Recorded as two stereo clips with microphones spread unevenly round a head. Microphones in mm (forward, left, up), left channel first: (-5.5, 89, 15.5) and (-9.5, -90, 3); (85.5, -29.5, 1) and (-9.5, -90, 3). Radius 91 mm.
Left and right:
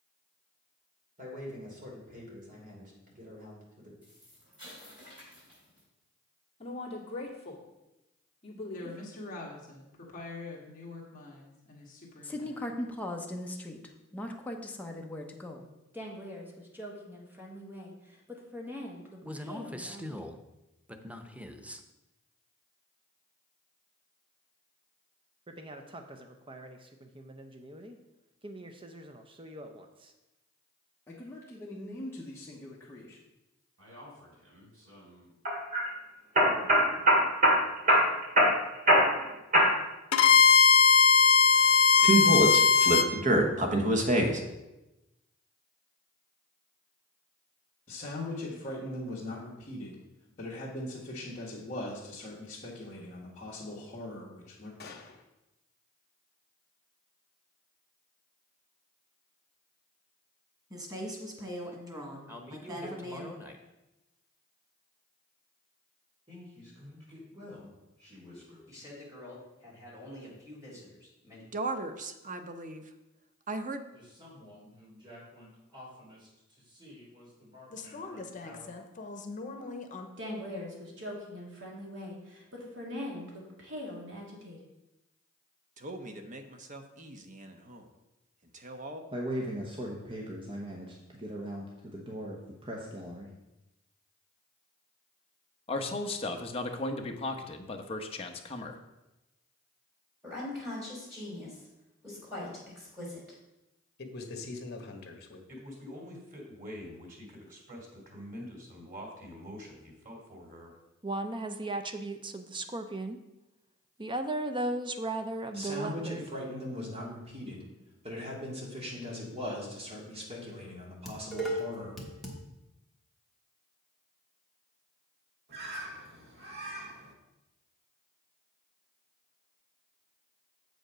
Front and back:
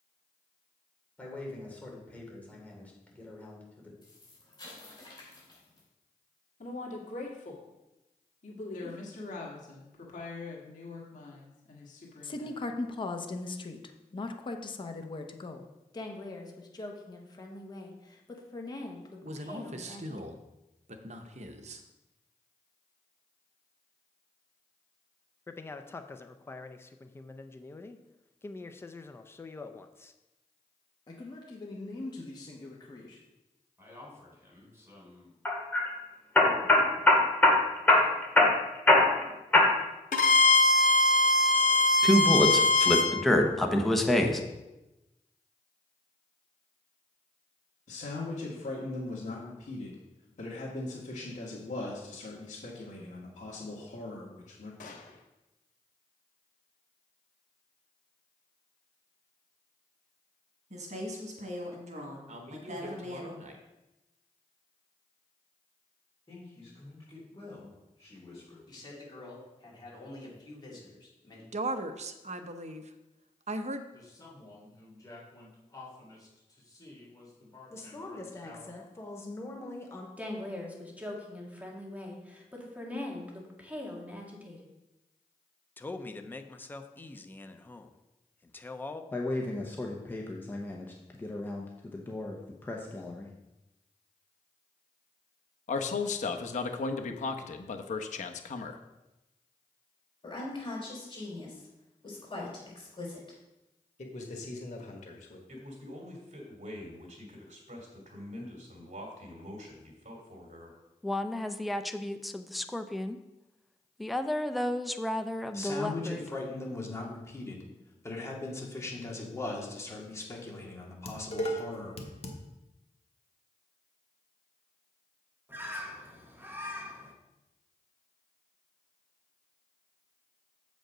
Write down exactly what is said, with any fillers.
By waving assorted papers, I managed to get around to the... Unwanted grateful. You believe... They were Mister Robinson, proprietor of Newark Mines, and his superintendent. Sidney Carton paused in the street, not quite decided where to go. Danglars was joking in a friendly way, but Fernand was an office still, but not his. Ripping out a tuck doesn't require any superhuman ingenuity. Give me your scissors and I'll show you at once. I could not give any name to the singular creation. I offered him some... Two bullets flipped the dirt up into his face. The sound which had frightened them was not repeated, but it had been sufficient as it was to start me speculating on the possible horror which lurked. His face was pale and drawn, I'll meet like you that of a man. Night. I think he's going to get well, she whispered. He said the girl had had only a few visitors. Many daughters, I believe. I heard... The someone whom Jack went oftenest to see was the bartender. The strongest accent falls normally on... Danglars was joking in a friendly way, but Fernand looked pale and agitated. Told me to make myself easy and at home. And tell all... By waving assorted papers, I managed to get around to the door of the press gallery. Our soul stuff is not a coin to be pocketed by the first chance comer. Her unconscious genius was quite exquisite. It was the season of hunters. It was the only fit way in which he could express the tremendous and lofty emotion he felt for her. One has the attributes of the scorpion, the other those rather of the, the sound leopard. Which had frightened them was not repeated, but it had been sufficient as it was to start me speculating on the possible horror.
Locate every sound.
1.2 s a man speaking: 45° right, 3 m
4.0 s an explosion: 25° right, 5 m
6.6 s a woman speaking: 30° left, 2 m
8.7 s a woman speaking: 40° left, 1.4 m
12.2 s a woman speaking: 5° left, 0.8 m
15.9 s a woman speaking: 15° right, 1.5 m
19.2 s a man speaking: 170° right, 0.6 m
25.5 s a man speaking: 35° right, 0.5 m
31.1 s a man speaking: 15° left, 1.0 m
33.8 s a man speaking: 80° right, 4.5 m
35.5 s hammering: 40° right, 2 m
40.1 s a violin: 75° left, 0.7 m
42.0 s a man speaking: 55° right, 1.2 m
47.9 s a man speaking: 35° left, 1.6 m
54.8 s a gunshot: 50° left, 0.9 m
60.7 s a woman speaking: 160° right, 1.6 m
62.3 s a man speaking: 170° right, 0.8 m
66.3 s a man speaking: 25° right, 3.5 m
68.7 s a man speaking: 20° right, 3 m
71.5 s a woman speaking: 135° right, 0.6 m
73.9 s a man speaking: 25° right, 3 m
77.7 s a woman speaking: 85° left, 0.9 m
80.2 s a woman speaking: 70° right, 1.9 m
85.8 s a man speaking: 40° right, 0.8 m
89.1 s a man speaking: 35° right, 0.9 m
95.7 s a man speaking: 25° left, 0.8 m
100.2 s a woman speaking: 15° right, 4 m
104.0 s a man speaking: 55° left, 1.4 m
105.5 s a man speaking: 135° right, 2.5 m
111.0 s a woman speaking: 60° right, 0.5 m
115.5 s a man speaking: 35° right, 2 m
121.0 s dishes clattering: straight ahead, 1.3 m
125.5 s a bird: 75° right, 1.2 m